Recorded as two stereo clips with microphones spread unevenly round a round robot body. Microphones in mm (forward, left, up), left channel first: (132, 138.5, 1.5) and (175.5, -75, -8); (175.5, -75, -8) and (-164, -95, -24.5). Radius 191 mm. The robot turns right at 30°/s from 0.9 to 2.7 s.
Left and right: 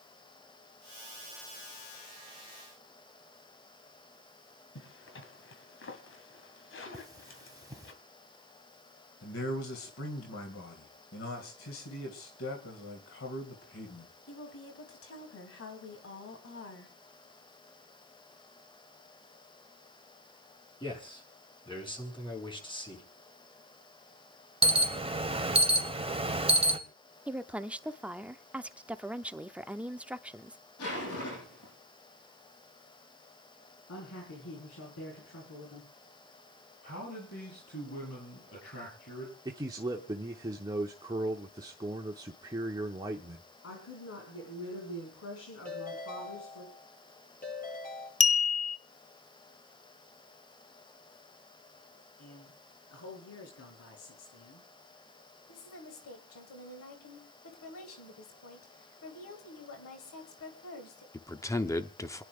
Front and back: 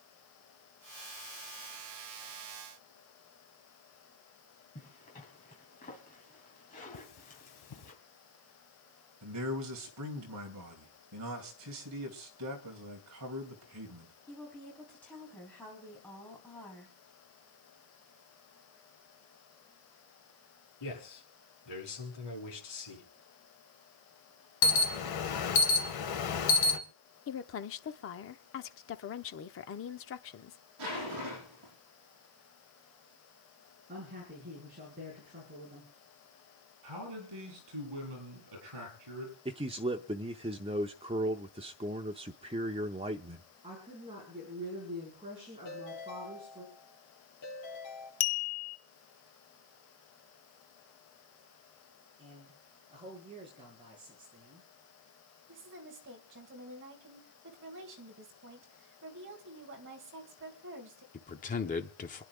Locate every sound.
4.8 s a zipper: 75° left, 2.5 m
6.9 s cutlery clinking: 5° right, 2 m
9.2 s a man speaking: 135° left, 2.5 m
14.3 s a woman speaking: 90° left, 4 m
20.8 s a man speaking: 35° left, 6.5 m
24.6 s an alarm: 15° right, 1.7 m
27.3 s a woman speaking: straight ahead, 0.7 m
30.8 s a zipper: 130° left, 9 m
33.9 s a man speaking: 115° left, 5.5 m
36.8 s a man speaking: 150° left, 9 m
39.5 s a man speaking: 130° right, 0.8 m
43.6 s a woman speaking: 105° left, 6 m
45.6 s a ringtone: 50° left, 7 m
48.2 s a clink: 40° left, 0.6 m
52.2 s a man speaking: 105° left, 5.5 m
55.5 s a woman speaking: 125° left, 2.5 m
61.1 s a man speaking: 40° left, 0.8 m